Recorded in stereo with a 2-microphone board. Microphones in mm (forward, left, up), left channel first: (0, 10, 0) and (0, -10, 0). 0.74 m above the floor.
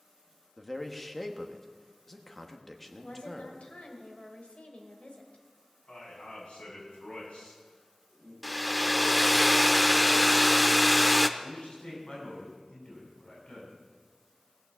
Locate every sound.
0.6 s a man speaking: 10° left (ahead or behind), 1.2 m
3.0 s a woman speaking: 80° left, 2.5 m
5.9 s a man speaking: 80° left, 6 m
8.4 s a hair dryer: 5° left (ahead or behind), 0.6 m
11.4 s a man speaking: 65° left (ahead or behind), 7.5 m